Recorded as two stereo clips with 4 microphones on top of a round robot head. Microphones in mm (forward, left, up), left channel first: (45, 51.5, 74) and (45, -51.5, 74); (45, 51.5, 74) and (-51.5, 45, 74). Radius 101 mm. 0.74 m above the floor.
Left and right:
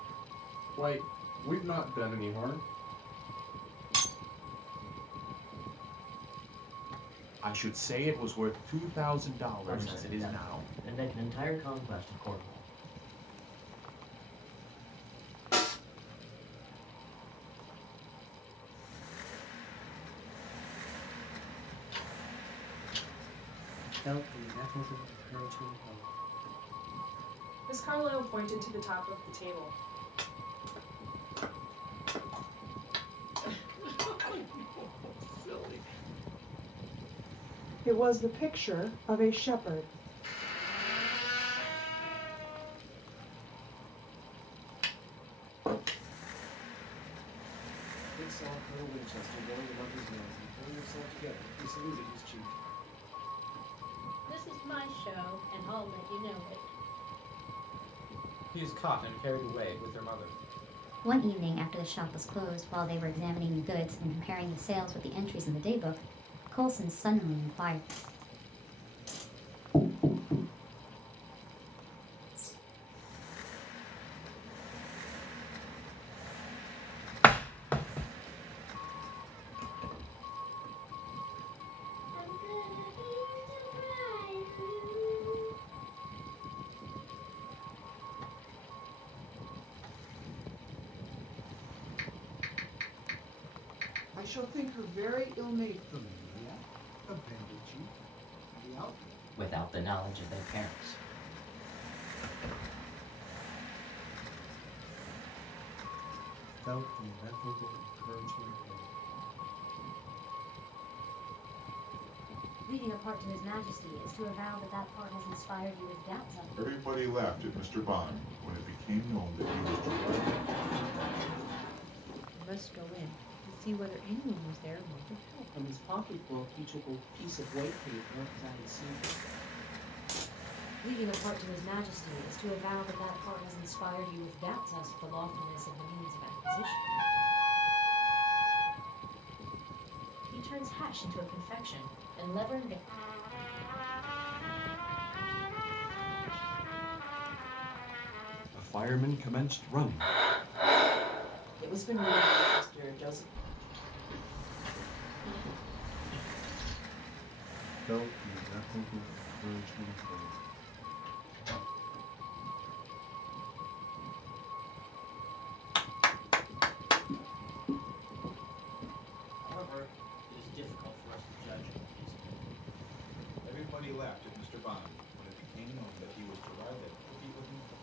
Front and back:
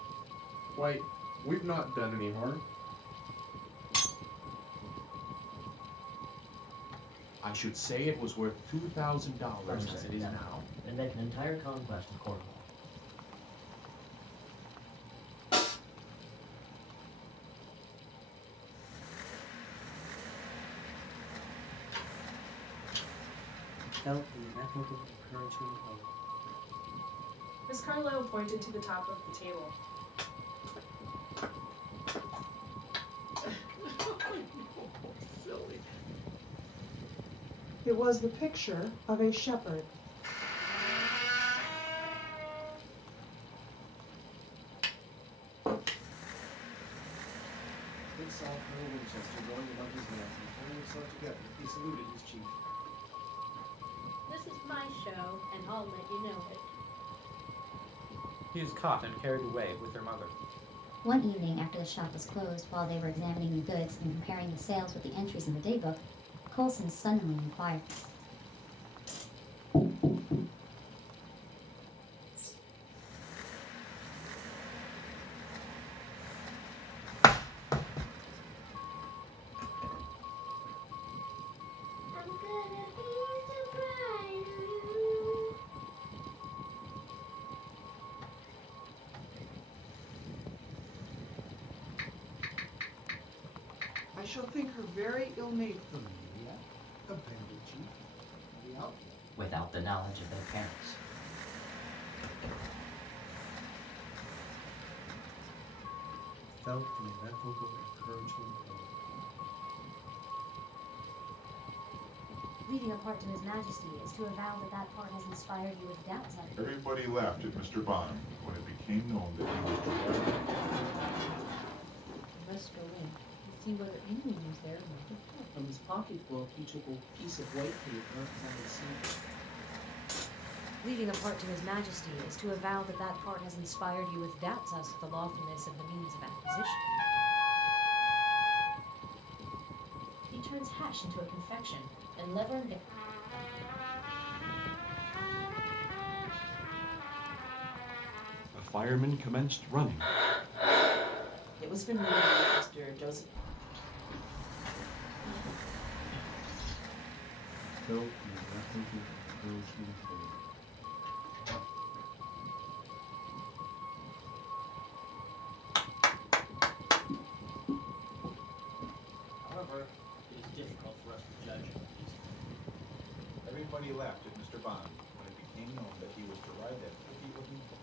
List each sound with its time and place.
0.8 s a man speaking: 70° left, 1.2 m; by 2.7 s 170° left, 0.9 m
3.9 s breaking glass: 55° right, 1.1 m
7.4 s a man speaking: 35° right, 0.7 m
9.7 s a man speaking: 10° left, 1.6 m
15.5 s a snare drum: 30° left, 1.5 m
21.7 s ticking: 65° left, 1.2 m
23.8 s a man speaking: 125° right, 0.6 m
27.7 s a woman speaking: 45° right, 1.3 m
30.2 s chopping: 50° right, 0.7 m
33.4 s a giggle: 50° left, 1.0 m
37.9 s a woman speaking: 25° left, 1.0 m
40.2 s a squeak: 65° left, 0.8 m
44.8 s tapping: 135° right, 0.8 m
48.2 s a man speaking: 75° left, 1.5 m
54.3 s a woman speaking: 55° left, 1.3 m
58.5 s a man speaking: 120° left, 0.8 m
61.0 s a woman speaking: 15° right, 0.8 m
67.9 s a dropped coin: 5° left, 1.5 m
69.7 s knocking: 20° left, 1.7 m
72.3 s a bird: 80° left, 1.3 m
77.2 s a door slam: 25° left, 0.6 m
79.6 s keys jangling: 120° right, 0.6 m
82.1 s singing: 85° left, 0.7 m
92.0 s typing on a keyboard: 100° right, 0.6 m
94.2 s a woman speaking: 95° right, 0.7 m
95.9 s a man speaking: 20° left, 2.0 m
99.4 s a man speaking: 45° left, 1.6 m
102.2 s keys jangling: 35° left, 1.2 m
106.4 s a man speaking: 55° left, 0.7 m
112.7 s a woman speaking: 150° left, 1.0 m
116.6 s a man speaking: 120° right, 1.1 m
119.4 s running footsteps: 80° right, 1.1 m; by 122.2 s 65° left, 1.1 m
122.3 s a woman speaking: 10° left, 0.7 m
125.5 s a woman speaking: 20° left, 1.7 m
129.0 s a dropped coin: 85° right, 0.6 m
130.8 s a woman speaking: 95° left, 0.8 m
136.4 s a trumpet: 40° right, 1.4 m
140.3 s a woman speaking: 165° right, 0.7 m
142.8 s a trumpet: 40° left, 1.1 m
148.5 s a man speaking: 130° left, 0.6 m
150.0 s breathing: 5° left, 1.4 m
151.6 s a woman speaking: 85° left, 1.3 m
153.3 s keys jangling: 60° right, 1.3 m
157.6 s a man speaking: 5° right, 0.7 m
161.1 s a microwave: 40° left, 1.1 m
165.8 s a clap: 50° left, 0.6 m
167.1 s footsteps: 10° left, 1.2 m; by 169.0 s 160° left, 0.8 m
169.4 s a man speaking: 35° left, 1.7 m
173.5 s a man speaking: 75° left, 1.3 m